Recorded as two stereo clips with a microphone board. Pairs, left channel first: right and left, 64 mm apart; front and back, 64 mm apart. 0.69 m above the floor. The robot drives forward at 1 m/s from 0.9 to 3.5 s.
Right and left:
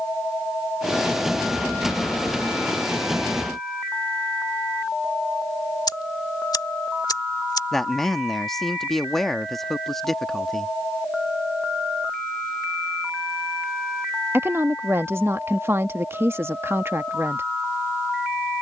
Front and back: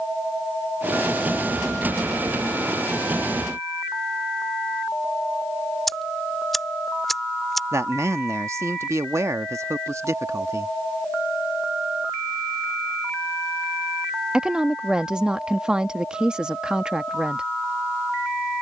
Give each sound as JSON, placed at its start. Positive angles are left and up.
{"t": 5.9, "sound": "ticking", "azimuth_deg": -85}
{"t": 7.7, "sound": "a man speaking", "azimuth_deg": -175}
{"t": 14.3, "sound": "a woman speaking", "azimuth_deg": 110}